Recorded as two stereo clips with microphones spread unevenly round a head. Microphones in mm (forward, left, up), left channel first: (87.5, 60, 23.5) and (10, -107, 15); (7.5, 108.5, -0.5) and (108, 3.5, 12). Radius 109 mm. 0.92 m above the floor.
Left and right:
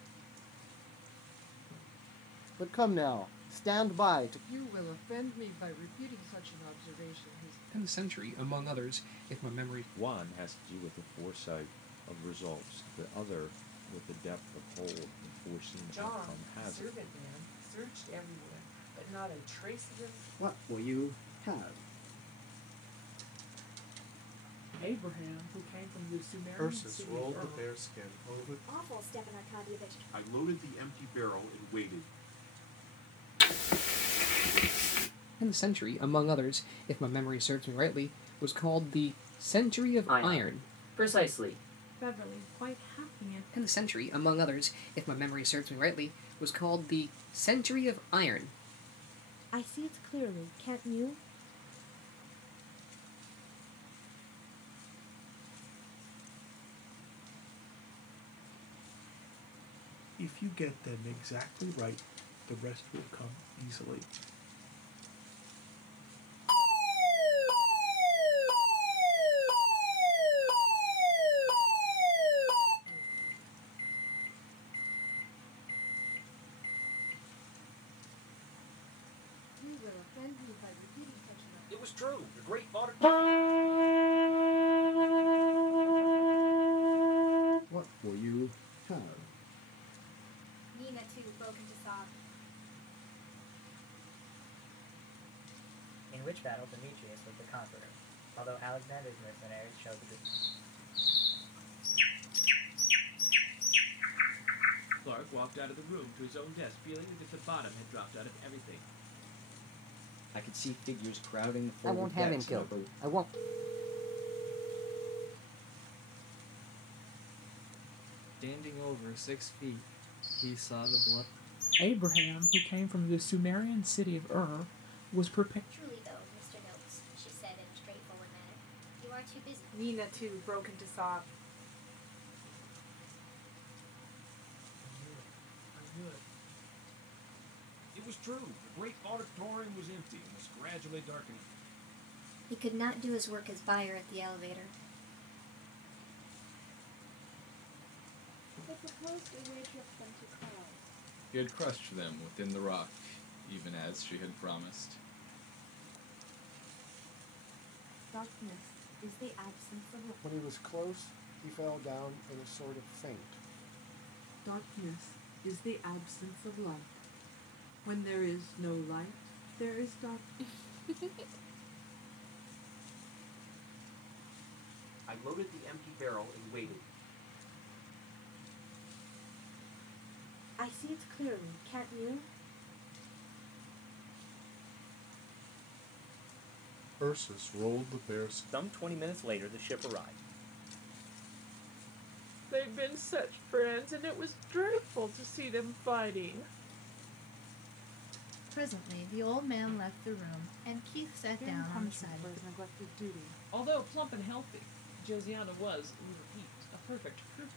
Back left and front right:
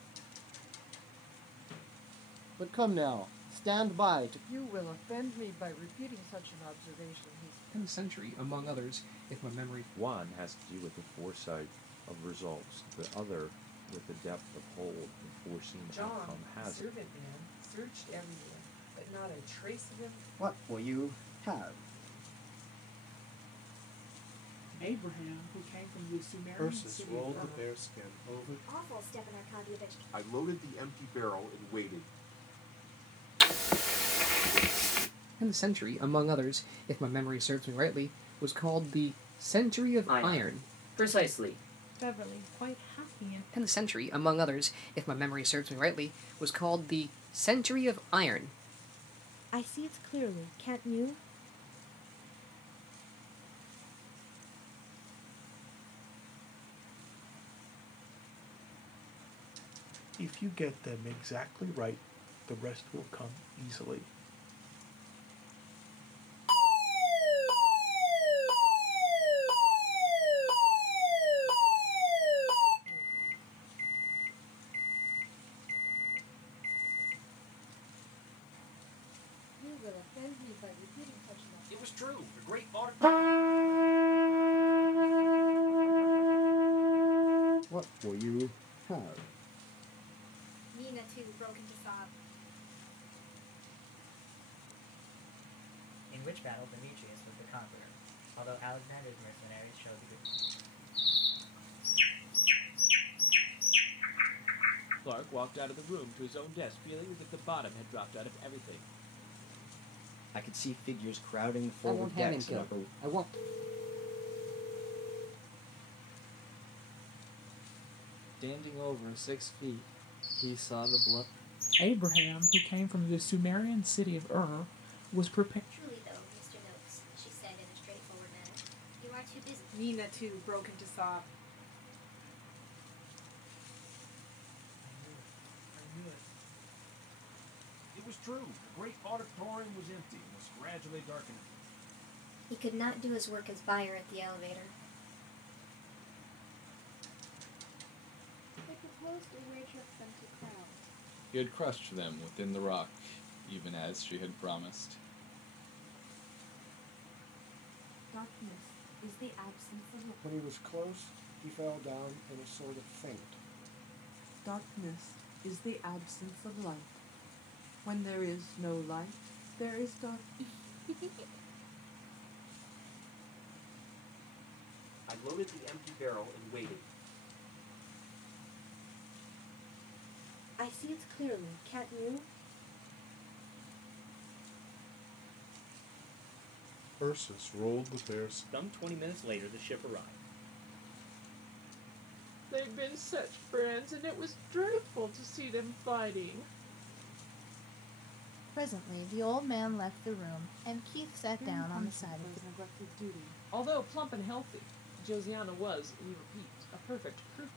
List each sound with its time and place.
2.6 s a man speaking: straight ahead, 0.6 m
4.5 s a woman speaking: 60° left, 1.0 m
7.7 s a man speaking: 115° right, 0.7 m
9.9 s a man speaking: 25° left, 0.5 m
15.9 s a woman speaking: 160° left, 3 m
20.4 s a man speaking: 45° left, 1.5 m
24.8 s a woman speaking: 165° left, 1.1 m
26.6 s a man speaking: 155° left, 1.4 m
28.7 s a woman speaking: 175° left, 2.5 m
30.1 s a man speaking: 75° left, 1.4 m
33.4 s writing: 45° left, 1.2 m
35.4 s a man speaking: 15° left, 0.5 m
40.1 s a man speaking: 145° left, 2.5 m
42.0 s a woman speaking: 115° left, 0.9 m
43.5 s a man speaking: 45° left, 1.0 m
49.5 s a woman speaking: 120° left, 0.5 m
60.2 s a man speaking: 55° left, 1.2 m
66.5 s a fire alarm: 135° left, 2 m
72.9 s a microwave: 5° right, 0.5 m
79.6 s a woman speaking: 95° left, 1.4 m
81.7 s a man speaking: 140° left, 2.5 m
83.0 s a trumpet: 20° left, 0.9 m
87.7 s a man speaking: 70° left, 0.6 m
90.7 s a woman speaking: 130° left, 2 m
96.1 s a man speaking: 145° left, 3 m
100.2 s a bird: 100° left, 1.0 m
105.0 s a man speaking: 85° left, 0.8 m
110.3 s a man speaking: 120° left, 1.1 m
111.8 s a man speaking: 70° right, 0.5 m
113.3 s a phone ringing: 140° left, 2.5 m
118.4 s a man speaking: 85° left, 1.0 m
120.2 s a bird: 90° left, 1.3 m
121.8 s a woman speaking: 115° left, 0.7 m
125.7 s a woman speaking: 155° left, 3 m
129.7 s a woman speaking: 165° left, 1.2 m
134.8 s a man speaking: 140° left, 3 m
137.9 s a man speaking: 160° right, 1.1 m
142.5 s a woman speaking: straight behind, 1.5 m
148.7 s a woman speaking: straight behind, 2.5 m
151.3 s a man speaking: 105° left, 1.0 m
158.1 s a woman speaking: 145° left, 3 m
160.2 s a man speaking: 5° right, 1.1 m
164.4 s a woman speaking: 70° left, 1.4 m
170.4 s a giggle: 30° right, 0.5 m
175.1 s a man speaking: 160° left, 2 m
180.6 s a woman speaking: 160° left, 1.9 m
187.0 s a man speaking: 175° right, 0.9 m
188.5 s a man speaking: 40° right, 0.8 m
192.5 s a woman speaking: 70° right, 0.7 m
198.6 s a woman speaking: 80° left, 0.8 m
201.4 s a woman speaking: 15° right, 0.8 m
203.5 s a woman speaking: 90° left, 1.1 m